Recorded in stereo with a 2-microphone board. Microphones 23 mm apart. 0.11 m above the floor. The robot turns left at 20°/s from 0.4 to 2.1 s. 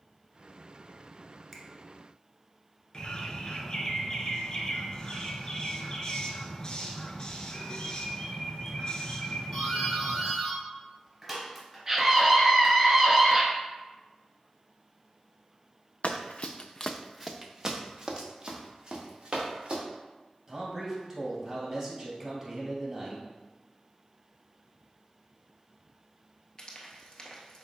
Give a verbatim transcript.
Tom briefly told how the message had come to him in the night.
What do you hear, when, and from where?
1.5 s a finger snap: 10° left (ahead or behind), 1.1 m; by 1.6 s 5° left (ahead or behind), 1.1 m
2.9 s a bird: 35° left (ahead or behind), 0.7 m
9.5 s a doorbell: 10° right (ahead or behind), 1.9 m
11.9 s a scream: 20° right (ahead or behind), 1.1 m
16.0 s running footsteps: 75° left (ahead or behind), 0.7 m; by 19.8 s 50° right (ahead or behind), 2.5 m
20.5 s a man speaking: 20° right (ahead or behind), 1.9 m
26.6 s frying: 35° left (ahead or behind), 1.0 m